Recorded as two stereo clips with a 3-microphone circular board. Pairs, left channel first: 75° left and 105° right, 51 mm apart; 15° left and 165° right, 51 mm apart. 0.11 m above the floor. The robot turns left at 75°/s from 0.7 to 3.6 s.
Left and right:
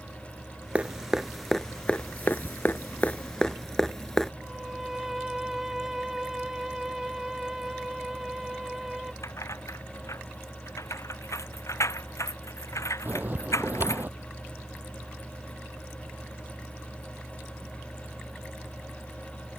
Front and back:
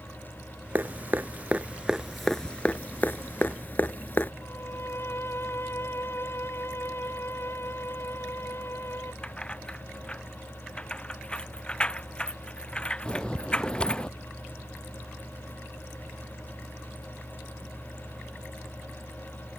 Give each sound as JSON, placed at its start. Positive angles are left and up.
{"t": 0.8, "sound": "dripping", "azimuth_deg": -150}
{"t": 4.4, "sound": "a violin", "azimuth_deg": -25}
{"t": 9.2, "sound": "keys jangling", "azimuth_deg": 85}
{"t": 13.1, "sound": "a bell", "azimuth_deg": -55}